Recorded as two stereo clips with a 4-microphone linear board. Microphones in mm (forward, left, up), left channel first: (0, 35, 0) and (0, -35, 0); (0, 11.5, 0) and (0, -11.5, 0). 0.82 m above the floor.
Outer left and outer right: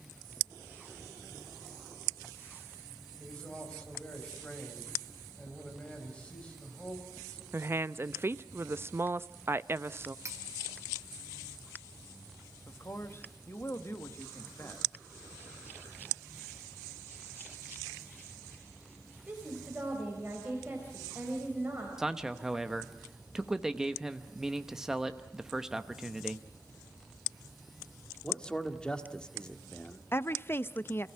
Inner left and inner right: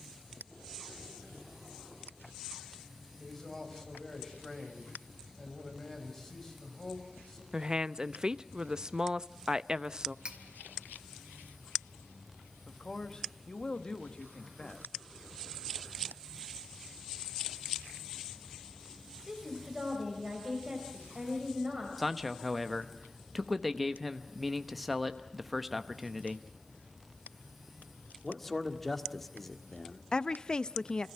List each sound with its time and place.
3.2 s a man speaking: 15° left (ahead or behind), 6 m
7.5 s a woman speaking: 35° right (ahead or behind), 0.5 m
10.2 s cutlery clinking: 45° right (ahead or behind), 1.9 m
12.7 s a man speaking: 40° left (ahead or behind), 1.7 m
19.3 s a woman speaking: 25° right (ahead or behind), 4.5 m
22.0 s a man speaking: 5° right (ahead or behind), 0.9 m
28.2 s a man speaking: 15° left (ahead or behind), 1.8 m
30.1 s a woman speaking: 35° left (ahead or behind), 0.6 m